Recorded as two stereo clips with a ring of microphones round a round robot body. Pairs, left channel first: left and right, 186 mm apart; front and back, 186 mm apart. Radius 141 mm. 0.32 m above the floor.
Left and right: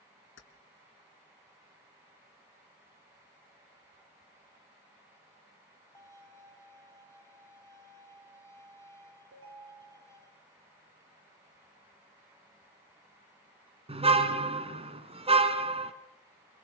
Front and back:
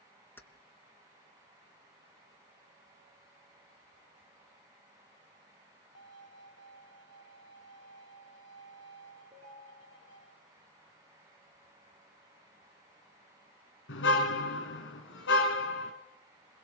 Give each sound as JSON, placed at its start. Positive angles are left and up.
{"t": 0.4, "sound": "keys jangling", "azimuth_deg": 80, "distance_m": 3.0}
{"t": 6.0, "sound": "a violin", "azimuth_deg": 15, "distance_m": 4.0}
{"t": 9.3, "sound": "a ringtone", "azimuth_deg": -115, "distance_m": 2.5}
{"t": 13.9, "sound": "a car horn", "azimuth_deg": -30, "distance_m": 2.5}